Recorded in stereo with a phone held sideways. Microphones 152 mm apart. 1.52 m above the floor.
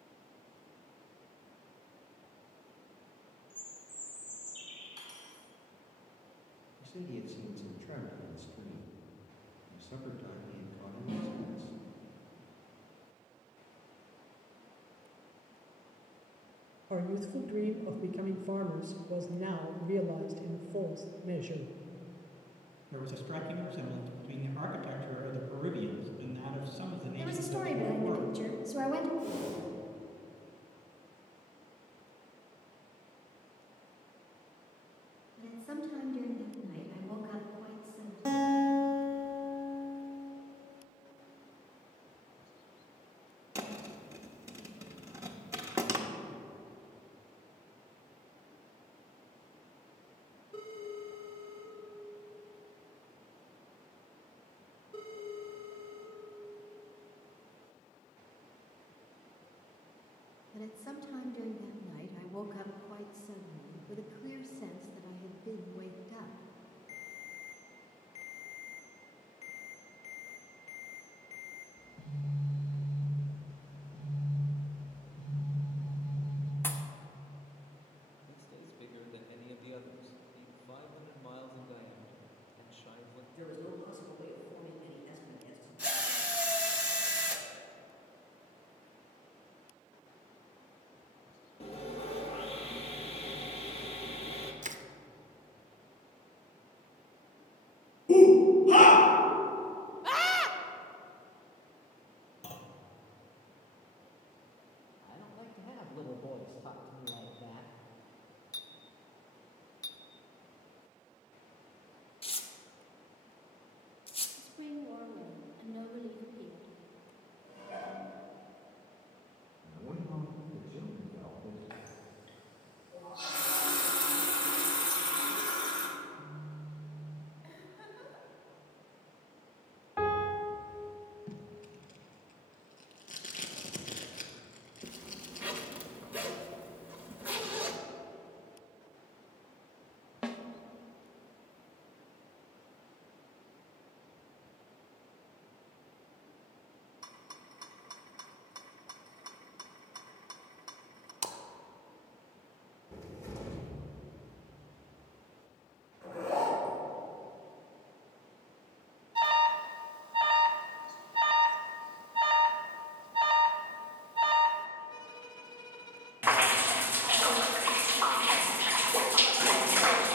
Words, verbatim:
He had seen some trout in the stream. At supper time, he had caught him his nets. Our youthful dream of becoming farmers was now realized in full measure. There was a striking resemblance between the architecture of the Peruvians and that of some of the nations. There was a story behind the picture, so I went. And sometime during that night, I woke up quite suddenly. And at some time during that night, I woke up quite suddenly with a clear sense that I had been waked up. This day is bigger than any of the others, being five hundred miles in diameter, and shines like... There was no possible way of forming any estimate as to...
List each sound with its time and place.
3.5 s a bird: 60° left (ahead or behind), 3 m
5.0 s cutlery clinking: 30° right (ahead or behind), 2.5 m
6.8 s a man speaking: 50° left (ahead or behind), 1.6 m
11.1 s a snare drum: 40° left (ahead or behind), 4 m
16.9 s a woman speaking: 60° right (ahead or behind), 0.6 m
22.9 s a man speaking: 45° right (ahead or behind), 1.8 m
27.2 s a woman speaking: centre (ahead or behind), 2 m
29.2 s a whoosh: 60° left (ahead or behind), 4 m
35.4 s a woman speaking: 5° left (ahead or behind), 3 m
38.2 s a guitar: 20° right (ahead or behind), 1.8 m
43.5 s a thud: 20° right (ahead or behind), 0.9 m
50.5 s a phone ringing: 35° left (ahead or behind), 2 m
60.5 s a woman speaking: 25° left (ahead or behind), 1.3 m
66.9 s a ringtone: 45° left (ahead or behind), 1.4 m
71.8 s a phone buzzing: 5° left (ahead or behind), 2 m
76.6 s a pop: 15° left (ahead or behind), 0.9 m
78.3 s a man speaking: 45° left (ahead or behind), 1.2 m
83.3 s a man speaking: 60° left (ahead or behind), 2.5 m
85.8 s a drill: 10° right (ahead or behind), 1.2 m
91.6 s sawing: 45° left (ahead or behind), 1.2 m
94.6 s crushing: 60° right (ahead or behind), 0.6 m
98.1 s a shout: 65° left (ahead or behind), 0.8 m
100.0 s a scream: centre (ahead or behind), 0.9 m
102.4 s a clunk: 50° left (ahead or behind), 0.9 m
105.0 s a man speaking: 35° left (ahead or behind), 0.8 m
107.1 s a clink: 25° left (ahead or behind), 0.5 m
112.2 s tearing paper: 40° left (ahead or behind), 0.8 m
114.4 s a woman speaking: 35° right (ahead or behind), 1.1 m
117.4 s dishes clattering: 80° left, 4 m
119.6 s a man speaking: 40° right (ahead or behind), 2.5 m
121.7 s a running tap: 30° left (ahead or behind), 1.7 m
126.0 s a phone buzzing: 30° left (ahead or behind), 3 m
127.4 s a giggle: 10° left (ahead or behind), 1.9 m
130.0 s a piano: 15° right (ahead or behind), 1.6 m
131.3 s tape being pulled: 65° left (ahead or behind), 1.0 m
134.8 s a zipper: 10° right (ahead or behind), 1.0 m
140.2 s a snare drum: 5° right (ahead or behind), 0.8 m
147.0 s a rattle: 30° right (ahead or behind), 0.6 m
151.2 s a splash: 55° right (ahead or behind), 0.7 m
152.9 s a cupboard door: 20° left (ahead or behind), 1.5 m
156.0 s a zipper: 20° left (ahead or behind), 4 m
159.2 s an alarm: 35° right (ahead or behind), 0.9 m
164.9 s a violin: 30° left (ahead or behind), 0.9 m
166.2 s dripping: 15° right (ahead or behind), 0.6 m